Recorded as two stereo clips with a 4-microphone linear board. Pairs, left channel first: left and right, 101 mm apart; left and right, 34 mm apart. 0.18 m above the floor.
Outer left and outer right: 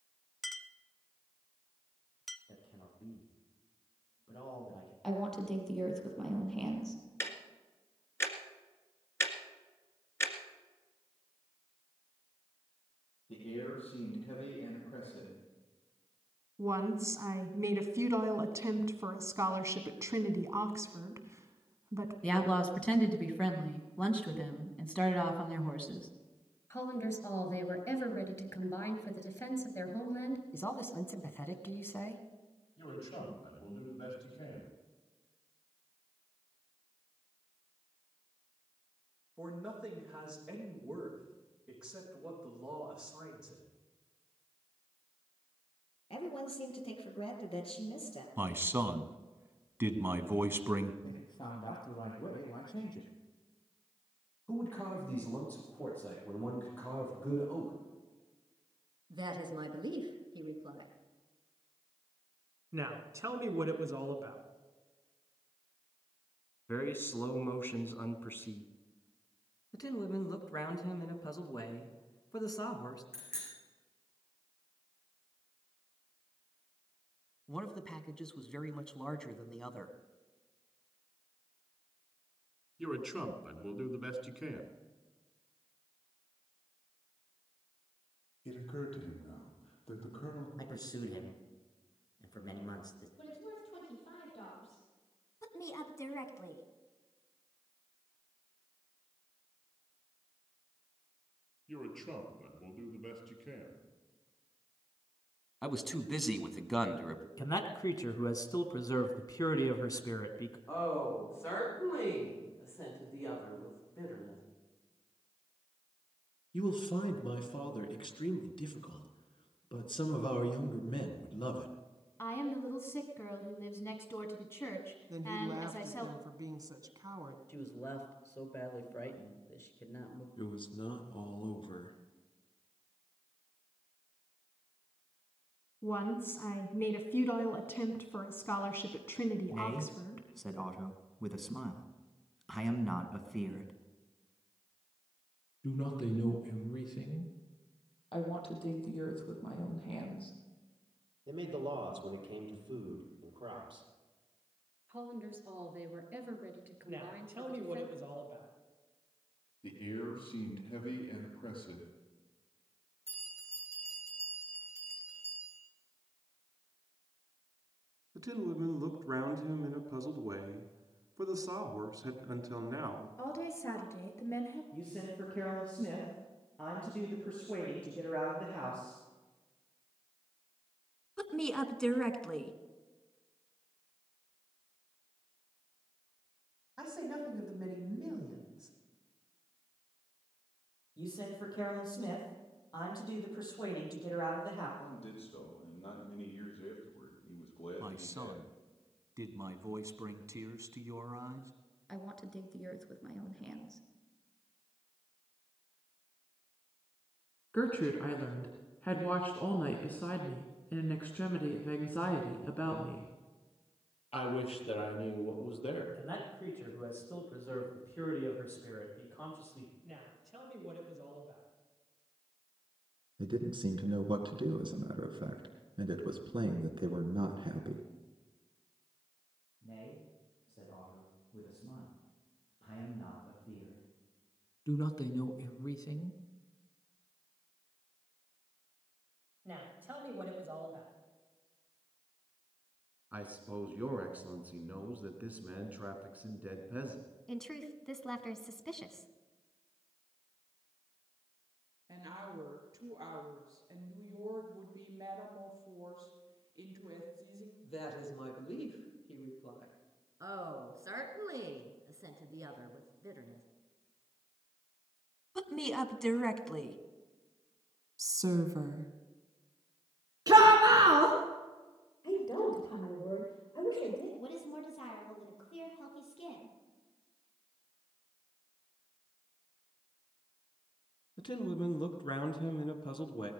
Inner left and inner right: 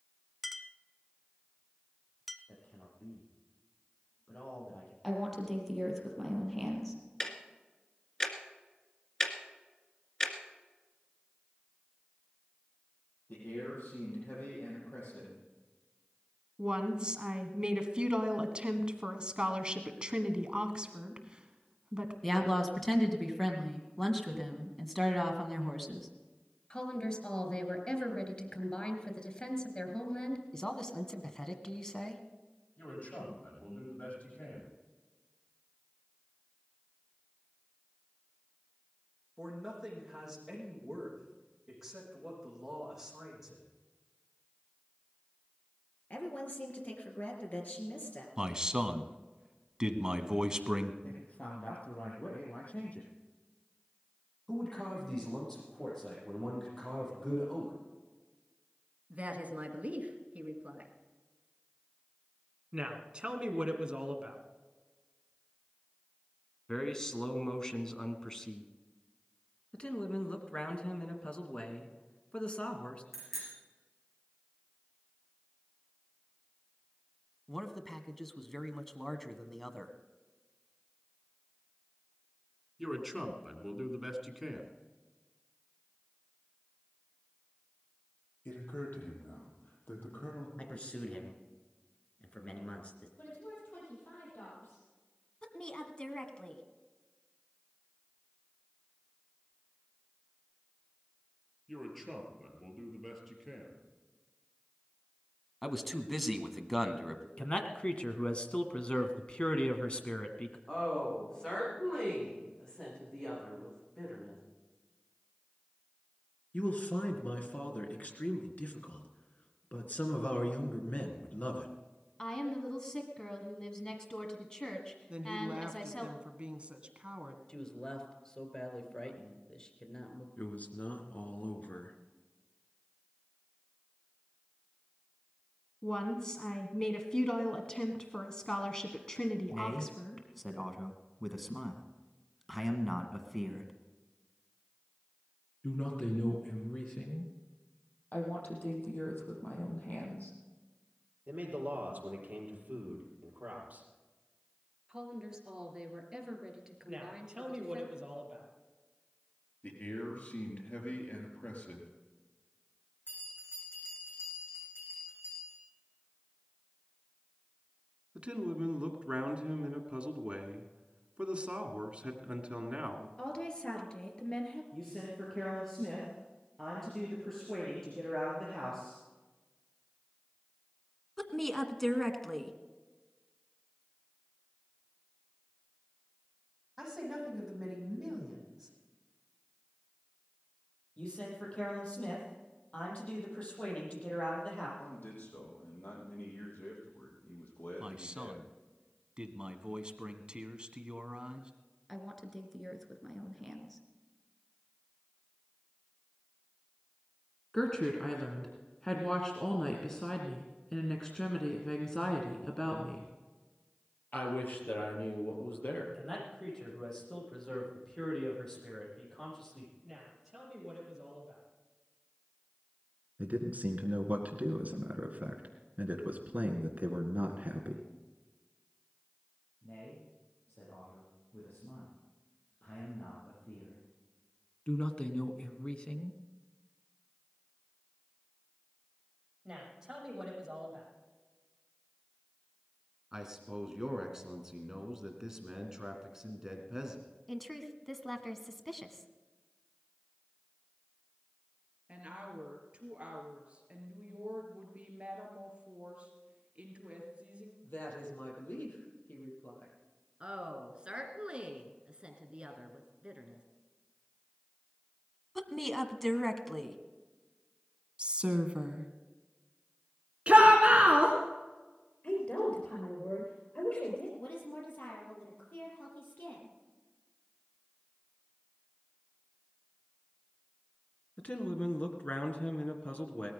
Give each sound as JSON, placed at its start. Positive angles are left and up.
{"t": 0.4, "sound": "a clink", "side_deg": 0, "distance_m": 0.8}
{"t": 2.5, "sound": "a man speaking", "side_deg": 50, "distance_m": 6.0}
{"t": 5.0, "sound": "a woman speaking", "side_deg": 5, "distance_m": 4.0}
{"t": 7.2, "sound": "ticking", "side_deg": 25, "distance_m": 1.7}
{"t": 13.3, "sound": "a man speaking", "side_deg": 75, "distance_m": 7.0}
{"t": 16.6, "sound": "a woman speaking", "side_deg": -30, "distance_m": 1.3}
{"t": 22.2, "sound": "a woman speaking", "side_deg": 10, "distance_m": 1.7}
{"t": 26.7, "sound": "a woman speaking", "side_deg": 30, "distance_m": 3.0}
{"t": 30.5, "sound": "a man speaking", "side_deg": 20, "distance_m": 1.5}
{"t": 32.8, "sound": "a man speaking", "side_deg": 65, "distance_m": 9.0}
{"t": 39.4, "sound": "a man speaking", "side_deg": -5, "distance_m": 6.5}
{"t": 46.1, "sound": "a woman speaking", "side_deg": 60, "distance_m": 3.0}
{"t": 48.4, "sound": "a man speaking", "side_deg": -20, "distance_m": 1.1}
{"t": 51.0, "sound": "a man speaking", "side_deg": 45, "distance_m": 6.0}
{"t": 54.5, "sound": "a man speaking", "side_deg": 15, "distance_m": 7.5}
{"t": 59.1, "sound": "a woman speaking", "side_deg": -45, "distance_m": 2.0}
{"t": 62.7, "sound": "a woman speaking", "side_deg": -30, "distance_m": 2.0}
{"t": 66.7, "sound": "a man speaking", "side_deg": 20, "distance_m": 1.5}
{"t": 69.7, "sound": "a man speaking", "side_deg": 35, "distance_m": 2.0}
{"t": 73.1, "sound": "a bicycle bell", "side_deg": 5, "distance_m": 7.5}
{"t": 77.5, "sound": "a man speaking", "side_deg": 5, "distance_m": 1.1}
{"t": 82.8, "sound": "a man speaking", "side_deg": 0, "distance_m": 1.9}
{"t": 88.5, "sound": "a man speaking", "side_deg": 75, "distance_m": 5.0}
{"t": 90.6, "sound": "a man speaking", "side_deg": 40, "distance_m": 3.0}
{"t": 93.2, "sound": "a woman speaking", "side_deg": 70, "distance_m": 7.0}
{"t": 95.4, "sound": "a woman speaking", "side_deg": 30, "distance_m": 1.6}
{"t": 101.7, "sound": "a man speaking", "side_deg": 5, "distance_m": 3.5}
{"t": 105.6, "sound": "a man speaking", "side_deg": 0, "distance_m": 1.3}
{"t": 107.4, "sound": "a man speaking", "side_deg": 35, "distance_m": 1.5}
{"t": 110.7, "sound": "a woman speaking", "side_deg": 25, "distance_m": 9.5}
{"t": 116.5, "sound": "a man speaking", "side_deg": 50, "distance_m": 2.5}
{"t": 122.2, "sound": "a woman speaking", "side_deg": 25, "distance_m": 1.4}
{"t": 125.1, "sound": "a woman speaking", "side_deg": -35, "distance_m": 1.8}
{"t": 127.5, "sound": "a man speaking", "side_deg": 30, "distance_m": 2.5}
{"t": 130.4, "sound": "a man speaking", "side_deg": 55, "distance_m": 1.8}
{"t": 135.8, "sound": "a woman speaking", "side_deg": 20, "distance_m": 1.2}
{"t": 139.5, "sound": "a man speaking", "side_deg": 0, "distance_m": 1.3}
{"t": 145.6, "sound": "a man speaking", "side_deg": 45, "distance_m": 2.0}
{"t": 148.1, "sound": "a woman speaking", "side_deg": 60, "distance_m": 5.5}
{"t": 151.3, "sound": "a man speaking", "side_deg": -45, "distance_m": 5.0}
{"t": 154.9, "sound": "a woman speaking", "side_deg": -20, "distance_m": 3.0}
{"t": 156.9, "sound": "a woman speaking", "side_deg": -20, "distance_m": 4.5}
{"t": 159.6, "sound": "a man speaking", "side_deg": 55, "distance_m": 4.0}
{"t": 163.1, "sound": "a bell", "side_deg": 80, "distance_m": 9.0}
{"t": 168.2, "sound": "a man speaking", "side_deg": -35, "distance_m": 1.6}
{"t": 173.2, "sound": "a woman speaking", "side_deg": 25, "distance_m": 2.5}
{"t": 174.7, "sound": "a man speaking", "side_deg": 10, "distance_m": 3.5}
{"t": 181.2, "sound": "a woman speaking", "side_deg": 5, "distance_m": 1.4}
{"t": 186.8, "sound": "a woman speaking", "side_deg": -5, "distance_m": 9.0}
{"t": 191.0, "sound": "a man speaking", "side_deg": 40, "distance_m": 6.5}
{"t": 194.8, "sound": "a man speaking", "side_deg": 70, "distance_m": 5.5}
{"t": 197.8, "sound": "a man speaking", "side_deg": -30, "distance_m": 1.2}
{"t": 201.9, "sound": "a woman speaking", "side_deg": 5, "distance_m": 2.0}
{"t": 207.5, "sound": "a woman speaking", "side_deg": 15, "distance_m": 1.6}
{"t": 214.1, "sound": "a man speaking", "side_deg": 70, "distance_m": 3.5}
{"t": 215.9, "sound": "a man speaking", "side_deg": 15, "distance_m": 7.0}
{"t": 219.8, "sound": "a woman speaking", "side_deg": 0, "distance_m": 5.0}
{"t": 223.2, "sound": "a man speaking", "side_deg": -50, "distance_m": 1.8}
{"t": 229.6, "sound": "a man speaking", "side_deg": 60, "distance_m": 6.5}
{"t": 234.7, "sound": "a man speaking", "side_deg": 35, "distance_m": 1.3}
{"t": 239.4, "sound": "a woman speaking", "side_deg": -15, "distance_m": 6.5}
{"t": 243.1, "sound": "a man speaking", "side_deg": -15, "distance_m": 2.0}
{"t": 247.3, "sound": "a woman speaking", "side_deg": 5, "distance_m": 1.2}
{"t": 251.9, "sound": "a woman speaking", "side_deg": -35, "distance_m": 4.0}
{"t": 257.6, "sound": "a woman speaking", "side_deg": 65, "distance_m": 5.0}
{"t": 260.2, "sound": "a woman speaking", "side_deg": -30, "distance_m": 2.5}
{"t": 265.4, "sound": "a woman speaking", "side_deg": 5, "distance_m": 1.2}
{"t": 268.0, "sound": "a woman speaking", "side_deg": -35, "distance_m": 1.3}
{"t": 270.3, "sound": "a shout", "side_deg": -35, "distance_m": 2.5}
{"t": 272.0, "sound": "a woman speaking", "side_deg": 40, "distance_m": 4.0}
{"t": 274.2, "sound": "a woman speaking", "side_deg": 70, "distance_m": 4.0}
{"t": 281.2, "sound": "a man speaking", "side_deg": 50, "distance_m": 1.9}